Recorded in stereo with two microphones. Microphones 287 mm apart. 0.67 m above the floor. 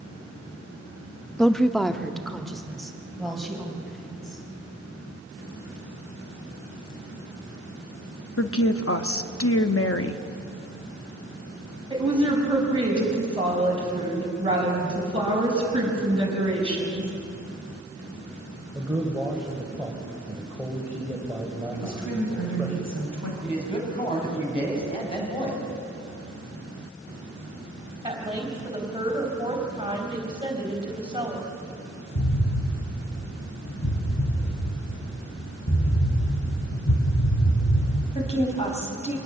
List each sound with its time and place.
1.4 s a woman speaking: centre (ahead or behind), 0.6 m
8.4 s a woman speaking: 50° left (ahead or behind), 0.9 m
11.9 s a woman speaking: 20° right (ahead or behind), 5 m
18.8 s a man speaking: 5° right (ahead or behind), 2.5 m
21.7 s a woman speaking: 80° left, 3 m
23.4 s a man speaking: 20° left (ahead or behind), 5 m
28.0 s a woman speaking: 15° right (ahead or behind), 4 m
32.1 s an explosion: 70° left (ahead or behind), 3 m
38.1 s a woman speaking: 20° left (ahead or behind), 4 m